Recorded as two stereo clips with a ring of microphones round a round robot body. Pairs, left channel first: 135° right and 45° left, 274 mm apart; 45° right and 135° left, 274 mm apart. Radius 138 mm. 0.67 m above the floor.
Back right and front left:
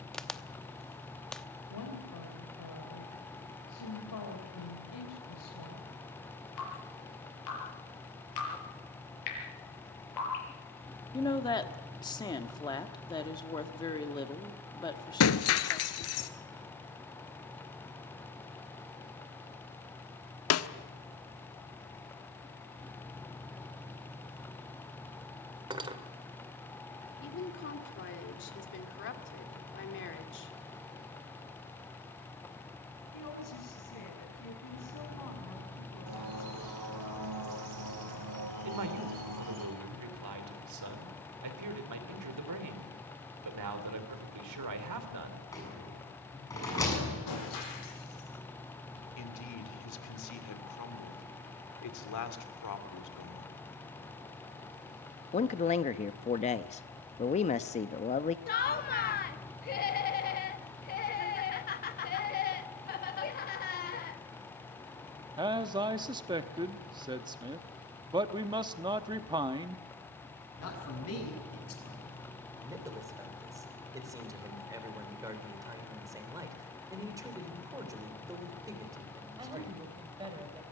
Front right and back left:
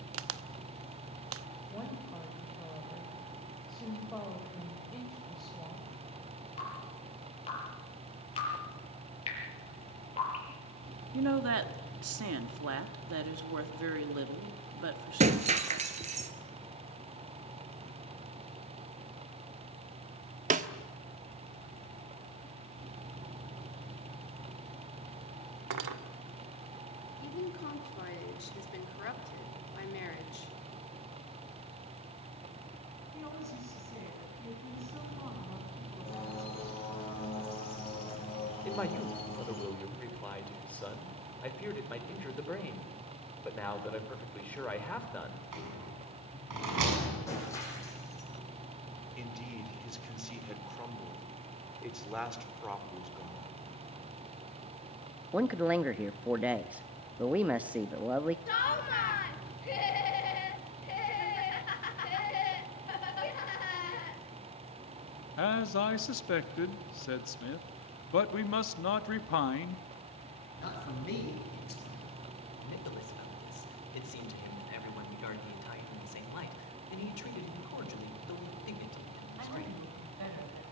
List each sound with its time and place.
0.1 s a crack: 140° left, 0.8 m
1.7 s a woman speaking: 135° right, 3.5 m
6.6 s dripping: 115° right, 5.5 m
11.1 s a woman speaking: 150° left, 1.4 m
15.2 s breaking glass: 165° right, 1.1 m
20.5 s a snare drum: 165° right, 1.0 m
25.7 s cutlery clinking: 120° left, 1.1 m
27.2 s a woman speaking: 90° right, 2 m
33.1 s a woman speaking: 145° right, 7 m
36.1 s a bird: 25° left, 5 m
38.6 s a man speaking: 40° left, 3 m
45.5 s a rattle: 145° left, 7 m
47.3 s breaking glass: 125° right, 6.5 m
49.2 s a man speaking: 135° right, 2.5 m
55.3 s a man speaking: 145° right, 0.6 m
58.5 s laughter: 90° right, 0.8 m
65.4 s a man speaking: 25° right, 0.9 m
70.6 s a man speaking: 100° right, 6.5 m
72.6 s a man speaking: 35° right, 3 m
79.4 s a woman speaking: 120° left, 4 m